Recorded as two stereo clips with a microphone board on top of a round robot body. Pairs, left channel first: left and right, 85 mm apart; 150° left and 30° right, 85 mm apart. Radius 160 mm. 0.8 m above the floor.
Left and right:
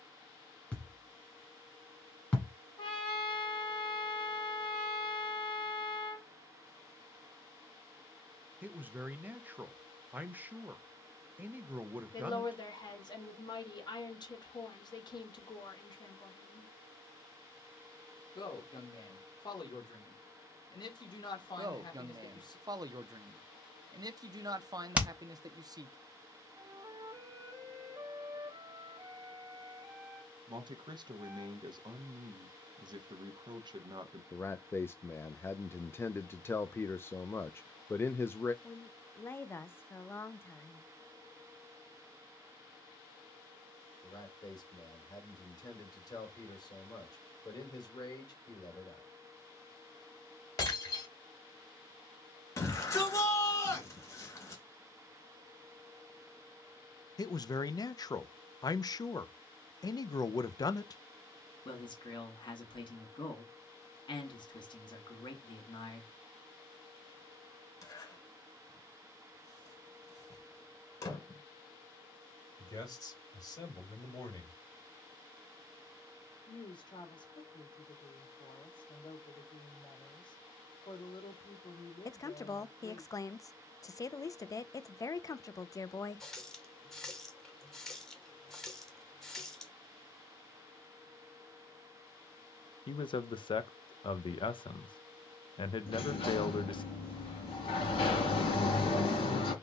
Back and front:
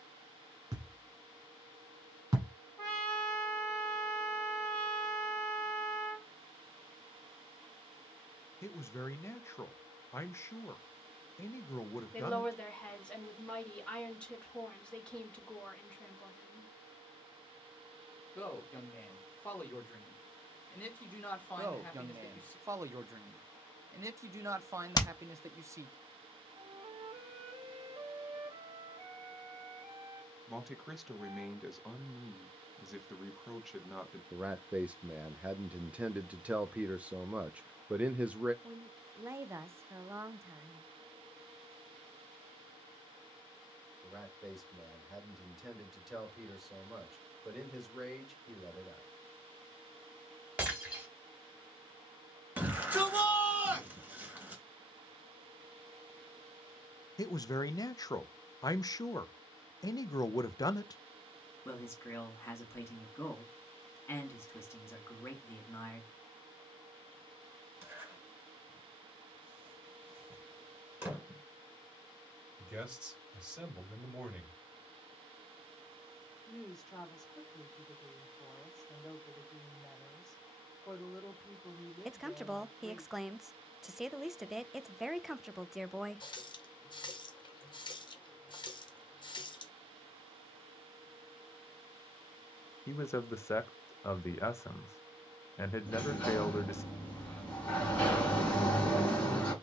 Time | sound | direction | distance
0.7 | a thud | 15° left | 1.3 m
2.8 | a trumpet | 75° left | 1.8 m
8.6 | a man speaking | 155° right | 0.7 m
12.1 | a woman speaking | 75° left | 1.8 m
18.4 | a man speaking | 85° left | 1.6 m
21.6 | a man speaking | 70° right | 0.7 m
24.9 | hammering | 165° right | 0.8 m
26.6 | a flute | 50° right | 0.6 m
30.5 | a man speaking | 120° right | 0.8 m
34.3 | a man speaking | 40° left | 0.5 m
38.6 | a woman speaking | 30° left | 0.7 m
44.0 | a man speaking | 60° left | 2 m
50.6 | breaking glass | 40° left | 1.8 m
52.6 | a shout | 40° left | 2.5 m
57.2 | a man speaking | 120° left | 0.6 m
61.6 | a man speaking | 90° left | 2 m
67.8 | a zipper | 35° left | 2 m
72.6 | a man speaking | 50° left | 2.0 m
76.5 | a woman speaking | 65° left | 1.8 m
82.0 | a woman speaking | 55° left | 0.5 m
86.2 | a running tap | 175° left | 0.9 m
92.9 | a man speaking | 95° left | 0.6 m
95.9 | a sliding door | 80° left | 1.7 m